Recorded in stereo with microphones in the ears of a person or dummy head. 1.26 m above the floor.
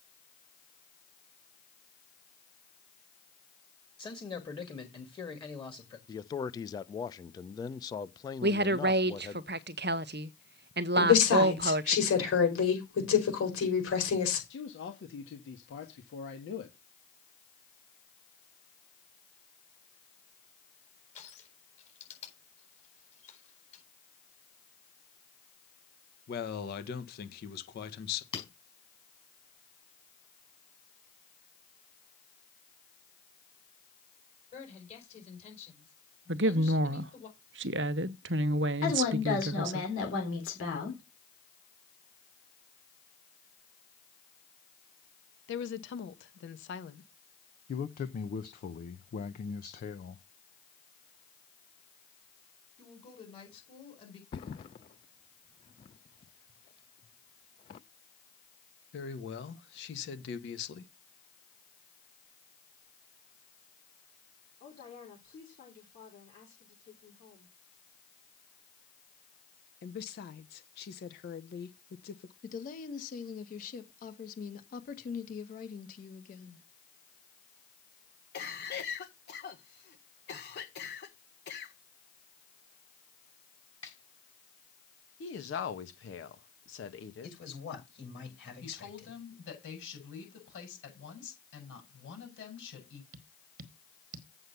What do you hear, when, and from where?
4.0 s a man speaking: 20° left (ahead or behind), 2 m
6.1 s a man speaking: 25° left (ahead or behind), 0.7 m
8.4 s a woman speaking: 50° right (ahead or behind), 0.7 m
11.0 s a woman speaking: 85° left, 5 m
14.5 s a man speaking: 75° left (ahead or behind), 1.7 m
21.1 s crushing: 40° left (ahead or behind), 4.5 m
26.3 s a man speaking: 55° left (ahead or behind), 1.3 m
28.3 s breaking glass: 30° left (ahead or behind), 4.5 m
34.5 s a woman speaking: 40° left (ahead or behind), 5 m
36.3 s a woman speaking: 60° right (ahead or behind), 0.6 m
38.8 s a woman speaking: 85° left, 3.5 m
45.5 s a woman speaking: 75° left (ahead or behind), 1.1 m
47.7 s a man speaking: 45° left (ahead or behind), 0.8 m
52.8 s a woman speaking: 30° left (ahead or behind), 4.5 m
54.3 s a thud: 25° left (ahead or behind), 0.5 m
58.9 s a man speaking: 70° left (ahead or behind), 1.5 m
64.6 s a woman speaking: 45° left (ahead or behind), 3.5 m
69.8 s a woman speaking: 60° left (ahead or behind), 0.9 m
72.4 s a woman speaking: 50° left (ahead or behind), 1.5 m
78.3 s a cough: 55° left (ahead or behind), 1.7 m
83.8 s a snare drum: 30° left (ahead or behind), 3 m
85.2 s a woman speaking: 65° left (ahead or behind), 1.4 m
87.2 s a man speaking: 70° left (ahead or behind), 7 m
88.6 s a woman speaking: 75° left (ahead or behind), 6.5 m
93.1 s tapping: 60° right (ahead or behind), 1.0 m